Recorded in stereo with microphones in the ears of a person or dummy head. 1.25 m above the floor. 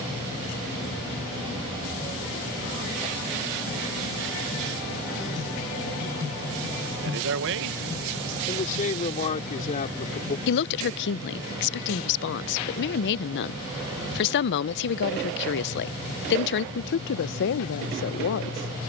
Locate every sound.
7.0 s a man speaking: 65° right (ahead or behind)
8.5 s a man speaking: 40° left (ahead or behind)
10.5 s a woman speaking: 60° left (ahead or behind)
16.8 s a woman speaking: 65° left (ahead or behind)